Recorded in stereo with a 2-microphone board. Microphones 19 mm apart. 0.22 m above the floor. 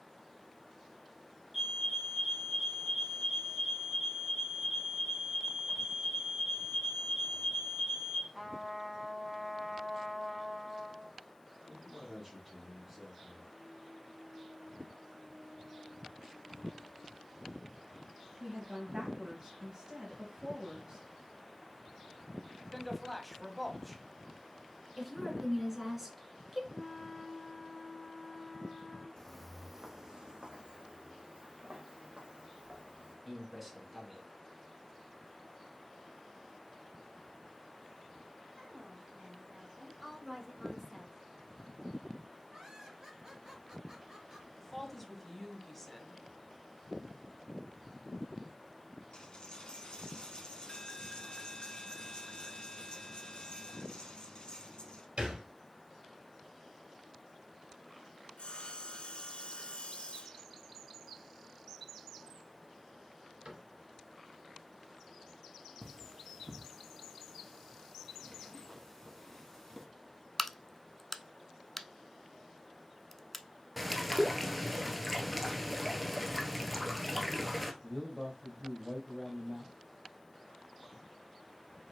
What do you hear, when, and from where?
1.5 s a fire alarm: 15° right (ahead or behind), 3 m
8.3 s a trumpet: 10° left (ahead or behind), 0.7 m
11.7 s a man speaking: 5° left (ahead or behind), 2 m
13.5 s a clunk: 45° right (ahead or behind), 1.1 m
18.4 s a woman speaking: 35° right (ahead or behind), 1.4 m
22.7 s a man speaking: 10° left (ahead or behind), 1.0 m
25.0 s a woman speaking: 20° right (ahead or behind), 2 m
26.7 s a flute: 5° left (ahead or behind), 3 m
29.2 s footsteps: 30° left (ahead or behind), 0.6 m; by 33.1 s 75° right (ahead or behind), 2.5 m
33.2 s a man speaking: centre (ahead or behind), 1.9 m
38.6 s a woman speaking: 50° right (ahead or behind), 2.5 m
40.0 s a woman speaking: 5° left (ahead or behind), 2.5 m
42.5 s laughter: 20° right (ahead or behind), 2 m
44.6 s a woman speaking: 10° left (ahead or behind), 1.4 m
49.1 s a dropped coin: 45° left (ahead or behind), 1.1 m
55.2 s a thud: 65° right (ahead or behind), 2.5 m
58.4 s sawing: 65° left (ahead or behind), 0.6 m
63.5 s a cupboard door: 55° right (ahead or behind), 3 m
65.8 s cutlery clinking: 15° left (ahead or behind), 1.5 m
70.4 s a crack: 15° left (ahead or behind), 0.5 m
73.8 s a bird: 5° right (ahead or behind), 1.0 m
77.8 s a man speaking: 10° right (ahead or behind), 1.6 m